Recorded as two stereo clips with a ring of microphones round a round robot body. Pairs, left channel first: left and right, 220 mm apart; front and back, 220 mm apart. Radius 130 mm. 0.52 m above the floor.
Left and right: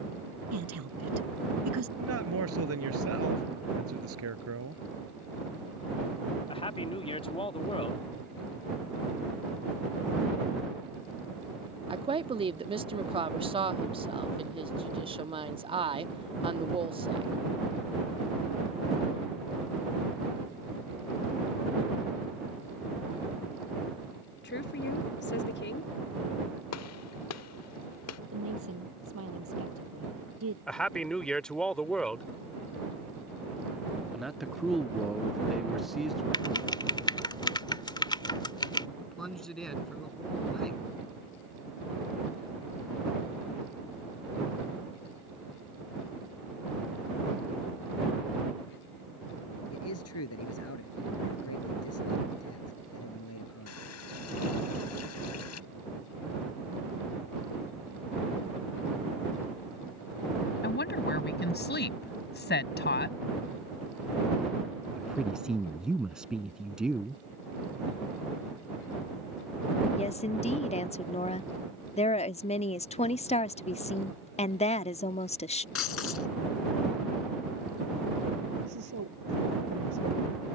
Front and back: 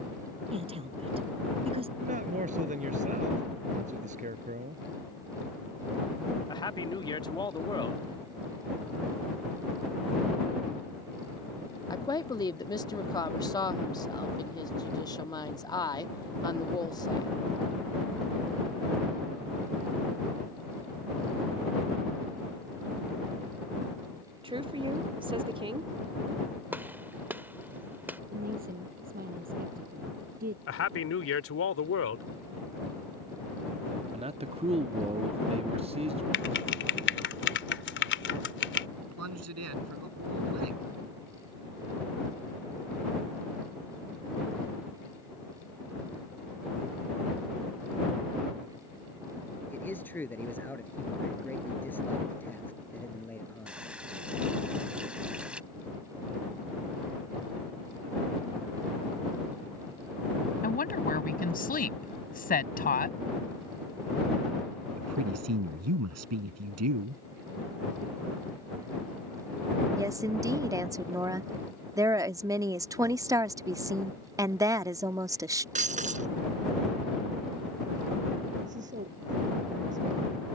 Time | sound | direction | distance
0.5 | a woman speaking | 110° right | ?
2.0 | a man speaking | 120° right | ?
6.5 | a man speaking | 50° left | ?
11.9 | a woman speaking | 55° right | ?
24.4 | a woman speaking | 115° left | ?
26.7 | a gunshot | 100° left | ?
28.3 | a woman speaking | 125° right | ?
30.7 | a man speaking | 5° left | ?
34.1 | a man speaking | 175° right | ?
36.3 | typing on a keyboard | 20° left | ?
39.0 | a man speaking | straight behind | ?
49.7 | a man speaking | 80° left | ?
53.7 | a running tap | 95° left | ?
60.6 | a woman speaking | 50° left | ?
65.0 | a woman speaking | 175° right | ?
70.0 | a woman speaking | 120° left | ?
75.8 | breaking glass | 125° left | ?
78.6 | a man speaking | 120° right | ?